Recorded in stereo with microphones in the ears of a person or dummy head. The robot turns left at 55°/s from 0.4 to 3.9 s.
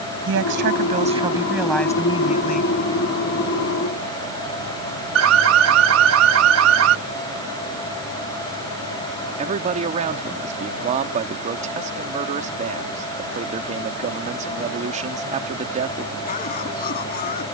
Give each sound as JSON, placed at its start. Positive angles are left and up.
{"t": 0.2, "sound": "a woman speaking", "azimuth_deg": -105}
{"t": 5.2, "sound": "an alarm", "side_deg": -80}
{"t": 9.4, "sound": "a man speaking", "side_deg": -45}
{"t": 16.2, "sound": "a cough", "side_deg": 40}